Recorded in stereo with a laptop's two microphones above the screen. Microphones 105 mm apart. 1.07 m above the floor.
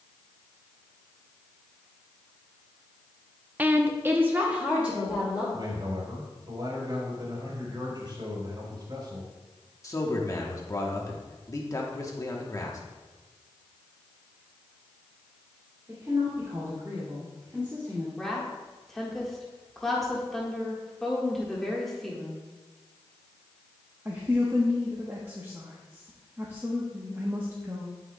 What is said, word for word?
And it is rather hard to go about alone. When, however, the ladder got within a hundred yards or so of the helpless vessel, Sobered man was brought up and leaped out briskly on the grass. It cannot be called agreeable, consisting of wrath, tempest, claps of thunder, foam to the very ceiling. I feel the need of exercise. Absolutely, I must go.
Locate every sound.
3.6 s a woman speaking: 15° right (ahead or behind), 0.7 m; by 5.4 s 10° right (ahead or behind), 2 m
5.5 s a man speaking: 40° right (ahead or behind), 3.5 m
9.8 s a man speaking: 30° left (ahead or behind), 1.1 m
15.9 s a woman speaking: 25° right (ahead or behind), 2.5 m
18.2 s a woman speaking: centre (ahead or behind), 1.6 m
24.1 s a woman speaking: 20° right (ahead or behind), 1.2 m